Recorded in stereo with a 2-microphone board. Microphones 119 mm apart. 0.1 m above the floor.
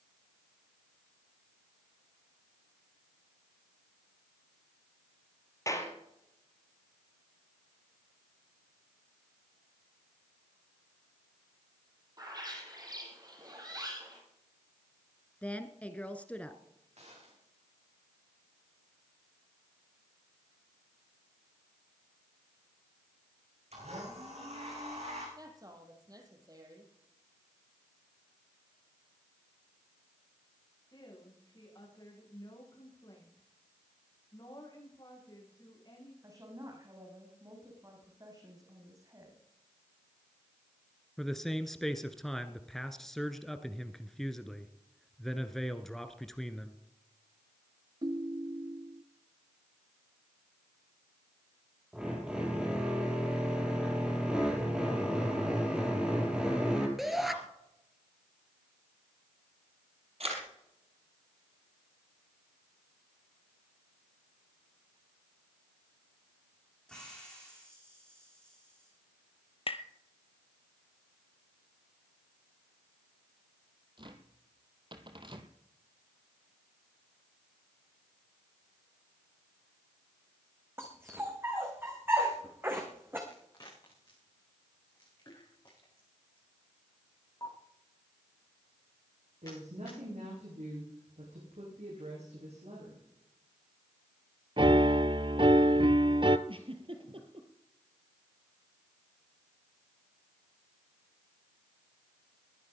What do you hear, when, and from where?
5.7 s a clap: 30° left (ahead or behind), 2.5 m
12.2 s a bird: 35° right (ahead or behind), 4 m
15.4 s a woman speaking: 10° left (ahead or behind), 1.3 m
17.0 s a gunshot: 70° right (ahead or behind), 9.5 m
23.7 s a blender: 65° right (ahead or behind), 7 m
25.4 s a woman speaking: 30° right (ahead or behind), 4 m
30.9 s a woman speaking: 35° left (ahead or behind), 8 m
36.2 s a woman speaking: 30° right (ahead or behind), 6 m
41.2 s a man speaking: 5° left (ahead or behind), 1.2 m
48.0 s a ringtone: 40° right (ahead or behind), 0.8 m
51.9 s a drill: 5° right (ahead or behind), 3.5 m
57.0 s a shout: centre (ahead or behind), 2.5 m
60.2 s a camera shutter: 60° right (ahead or behind), 3.5 m
66.9 s a hiss: 5° left (ahead or behind), 6.5 m
69.7 s tapping: 55° left (ahead or behind), 0.9 m
74.0 s a cupboard door: 45° right (ahead or behind), 1.4 m
80.8 s a dog barking: 20° right (ahead or behind), 3 m
83.3 s a crack: 35° left (ahead or behind), 7 m
89.4 s a woman speaking: 70° right (ahead or behind), 7.5 m
94.6 s a piano: 45° right (ahead or behind), 0.7 m
96.5 s a giggle: 50° right (ahead or behind), 2 m